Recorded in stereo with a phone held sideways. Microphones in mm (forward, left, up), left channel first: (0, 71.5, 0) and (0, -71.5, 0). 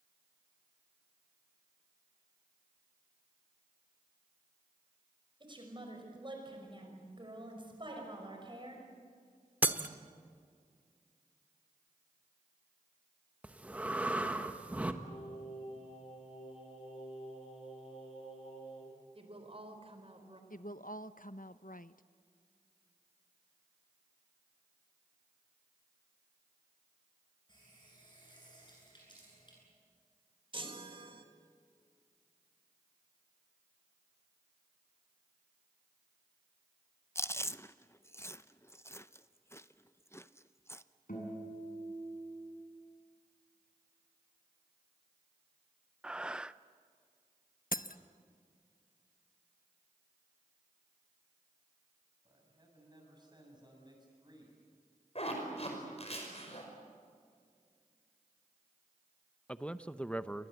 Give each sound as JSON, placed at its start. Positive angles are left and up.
{"t": 5.4, "sound": "a woman speaking", "side_deg": -35, "distance_m": 6.0}
{"t": 9.6, "sound": "breaking glass", "side_deg": -15, "distance_m": 1.2}
{"t": 13.4, "sound": "breathing", "side_deg": -10, "distance_m": 1.4}
{"t": 15.0, "sound": "singing", "side_deg": 45, "distance_m": 9.5}
{"t": 19.1, "sound": "a woman speaking", "side_deg": -40, "distance_m": 4.0}
{"t": 20.5, "sound": "a woman speaking", "side_deg": 75, "distance_m": 0.8}
{"t": 27.5, "sound": "a running tap", "side_deg": 30, "distance_m": 10.0}
{"t": 30.5, "sound": "a chime", "side_deg": -35, "distance_m": 2.0}
{"t": 37.1, "sound": "chewing", "side_deg": 20, "distance_m": 0.6}
{"t": 41.1, "sound": "a guitar", "side_deg": 70, "distance_m": 7.0}
{"t": 46.0, "sound": "breathing", "side_deg": -5, "distance_m": 0.5}
{"t": 47.7, "sound": "breaking glass", "side_deg": 75, "distance_m": 0.8}
{"t": 52.2, "sound": "a man speaking", "side_deg": -30, "distance_m": 7.0}
{"t": 55.1, "sound": "a zipper", "side_deg": 45, "distance_m": 5.5}
{"t": 59.5, "sound": "a man speaking", "side_deg": 10, "distance_m": 0.7}